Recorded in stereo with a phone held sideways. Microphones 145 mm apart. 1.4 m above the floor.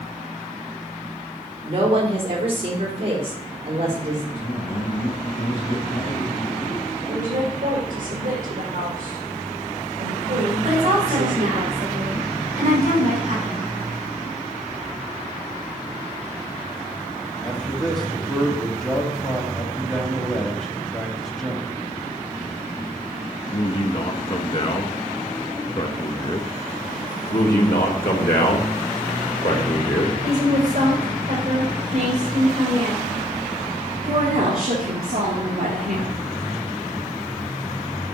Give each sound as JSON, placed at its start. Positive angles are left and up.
{"t": 1.6, "sound": "a woman speaking", "side_deg": -40, "distance_m": 3.5}
{"t": 4.4, "sound": "a man speaking", "side_deg": 65, "distance_m": 2.5}
{"t": 7.1, "sound": "a woman speaking", "side_deg": -75, "distance_m": 5.5}
{"t": 10.6, "sound": "a woman speaking", "side_deg": -55, "distance_m": 5.0}
{"t": 17.4, "sound": "a man speaking", "side_deg": 0, "distance_m": 2.0}
{"t": 23.5, "sound": "a man speaking", "side_deg": 40, "distance_m": 1.3}
{"t": 27.3, "sound": "a man speaking", "side_deg": 75, "distance_m": 2.0}
{"t": 30.2, "sound": "a woman speaking", "side_deg": -50, "distance_m": 5.5}
{"t": 34.0, "sound": "a woman speaking", "side_deg": -75, "distance_m": 3.0}